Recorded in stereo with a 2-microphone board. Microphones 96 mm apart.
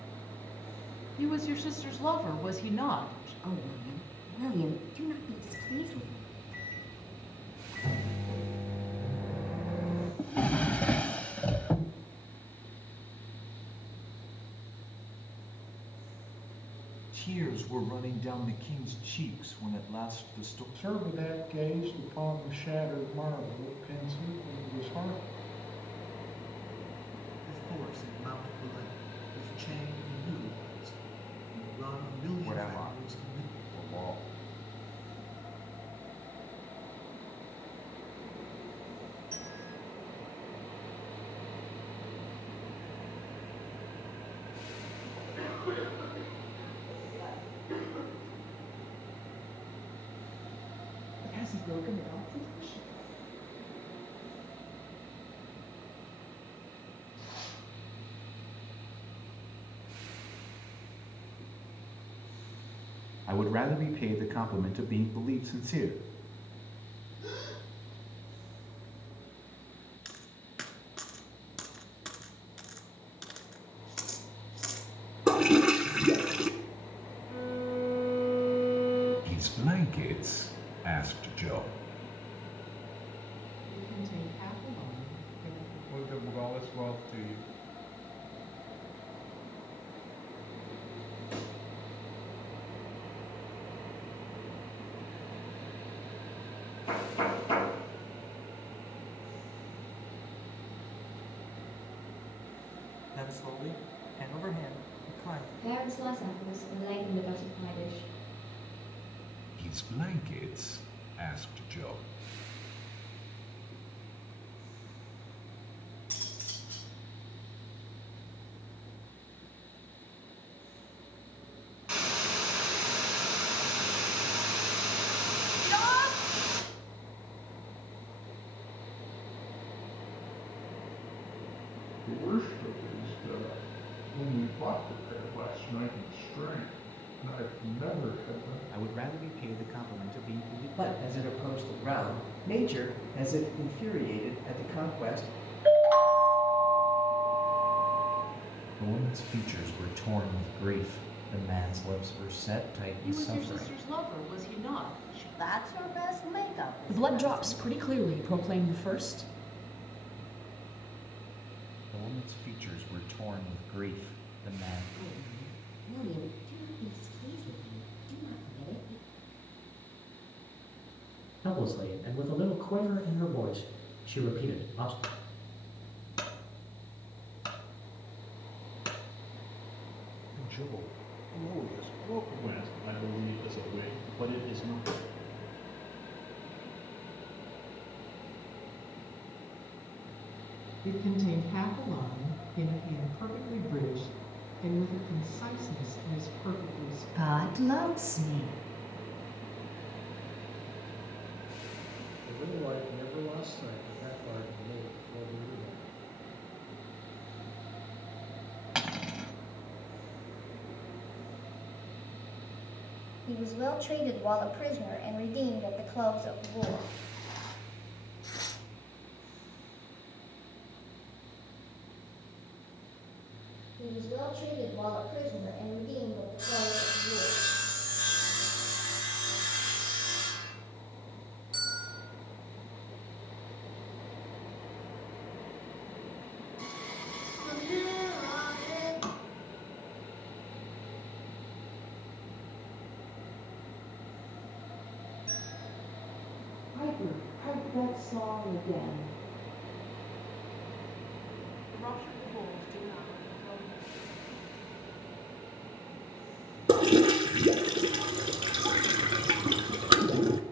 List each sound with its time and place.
1.2 s a woman speaking: 30° left (ahead or behind), 1.3 m
3.4 s a woman speaking: 15° right (ahead or behind), 1.6 m
5.2 s a microwave: 5° right (ahead or behind), 4 m
10.2 s a drawer: 15° left (ahead or behind), 0.5 m
17.1 s a man speaking: 20° left (ahead or behind), 1.6 m
20.8 s a man speaking: 10° right (ahead or behind), 1.7 m
27.5 s a man speaking: centre (ahead or behind), 3.5 m
32.4 s a man speaking: 40° left (ahead or behind), 1.5 m
39.3 s a bell: 55° left (ahead or behind), 3.5 m
45.2 s a cough: 20° left (ahead or behind), 5.5 m
51.2 s a woman speaking: 15° left (ahead or behind), 4 m
57.2 s tearing paper: 60° left (ahead or behind), 4 m
63.3 s a man speaking: 25° right (ahead or behind), 1.3 m
67.2 s a gasp: 55° left (ahead or behind), 6 m
70.0 s a dropped coin: 5° left (ahead or behind), 1.5 m
75.3 s a toilet flushing: 10° right (ahead or behind), 0.8 m
77.3 s a violin: 40° left (ahead or behind), 5 m
79.2 s a man speaking: 25° right (ahead or behind), 1.1 m
83.7 s a woman speaking: 45° left (ahead or behind), 2 m
85.9 s a man speaking: 20° left (ahead or behind), 0.9 m
91.3 s a pop: 20° left (ahead or behind), 5.5 m
96.9 s knocking: 70° left (ahead or behind), 5.5 m
103.2 s a man speaking: 25° left (ahead or behind), 1.5 m
105.6 s a woman speaking: 75° left (ahead or behind), 4.5 m
109.6 s a man speaking: 10° right (ahead or behind), 1.0 m
116.1 s cutlery clinking: 20° left (ahead or behind), 5 m
121.9 s a hiss: 10° right (ahead or behind), 2.5 m
125.6 s a shout: 35° left (ahead or behind), 1.2 m
132.1 s a man speaking: 55° left (ahead or behind), 2 m
138.7 s a man speaking: 10° left (ahead or behind), 1.9 m
140.8 s a man speaking: 20° left (ahead or behind), 4.5 m
145.7 s a chime: 20° right (ahead or behind), 0.6 m
148.8 s a man speaking: 30° right (ahead or behind), 1.2 m
153.0 s a woman speaking: 5° left (ahead or behind), 2.5 m
155.4 s a woman speaking: 35° left (ahead or behind), 1.3 m
156.9 s a woman speaking: centre (ahead or behind), 1.3 m
161.9 s a man speaking: 20° right (ahead or behind), 1.0 m
164.9 s a woman speaking: 70° left (ahead or behind), 2.5 m
171.4 s a man speaking: 60° left (ahead or behind), 3.5 m
175.0 s a clunk: 50° left (ahead or behind), 1.9 m
180.4 s a man speaking: 20° left (ahead or behind), 0.9 m
182.3 s a man speaking: 50° right (ahead or behind), 1.9 m
184.9 s a snare drum: 30° left (ahead or behind), 2.5 m
190.8 s a woman speaking: 55° left (ahead or behind), 3 m
197.2 s a woman speaking: 25° right (ahead or behind), 1.8 m
202.2 s a man speaking: 60° right (ahead or behind), 2.5 m
208.8 s cutlery clinking: 5° right (ahead or behind), 0.7 m
213.3 s a woman speaking: 25° left (ahead or behind), 1.4 m
216.4 s a splash: 50° left (ahead or behind), 1.7 m
218.2 s tearing paper: 45° left (ahead or behind), 0.7 m
223.8 s a woman speaking: 75° left (ahead or behind), 6 m
226.4 s sawing: 55° left (ahead or behind), 3.5 m
231.5 s a bell: 50° left (ahead or behind), 2.5 m
236.6 s singing: 20° left (ahead or behind), 1.4 m
239.0 s tapping: 75° left (ahead or behind), 1.3 m
245.3 s a bell: 10° left (ahead or behind), 5 m
246.7 s a woman speaking: 60° left (ahead or behind), 4.5 m
251.7 s a woman speaking: 25° left (ahead or behind), 1.7 m
256.7 s a toilet flushing: 65° right (ahead or behind), 0.7 m